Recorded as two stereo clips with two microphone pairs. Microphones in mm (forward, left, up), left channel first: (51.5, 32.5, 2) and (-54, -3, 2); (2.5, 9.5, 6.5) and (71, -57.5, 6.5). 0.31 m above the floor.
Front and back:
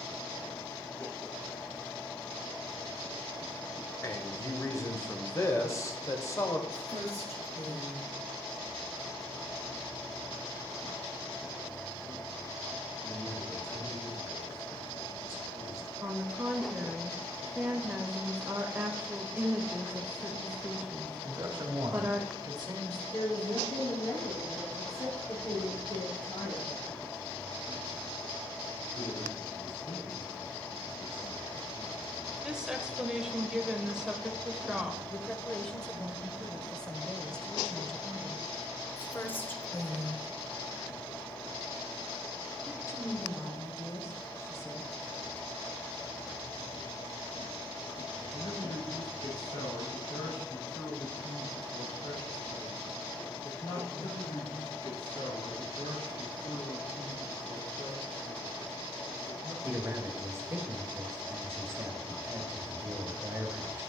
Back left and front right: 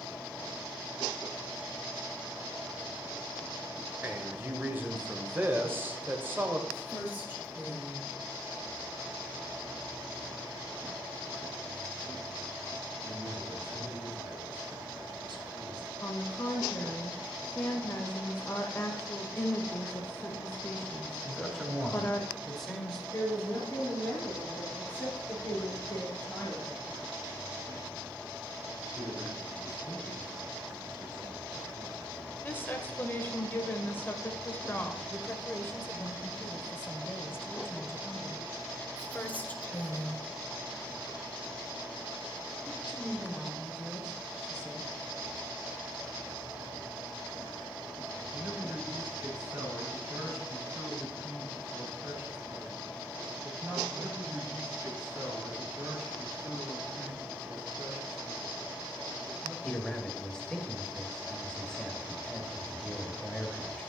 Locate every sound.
4.0 s a man speaking: 5° right, 1.1 m
6.7 s a woman speaking: 25° left, 4.5 m
13.0 s a man speaking: 25° right, 2 m
16.0 s a woman speaking: 145° left, 1.1 m
21.2 s a man speaking: 130° right, 1.4 m
23.1 s a woman speaking: 70° left, 4.5 m
28.9 s a man speaking: 10° left, 4.5 m
32.4 s a woman speaking: 135° left, 0.9 m
35.1 s a woman speaking: 95° left, 0.9 m
39.0 s a woman speaking: 75° left, 1.0 m
42.6 s a woman speaking: 30° left, 1.4 m
48.3 s a man speaking: 15° left, 4.5 m
53.9 s a man speaking: 10° left, 4 m
59.6 s a man speaking: 150° right, 1.2 m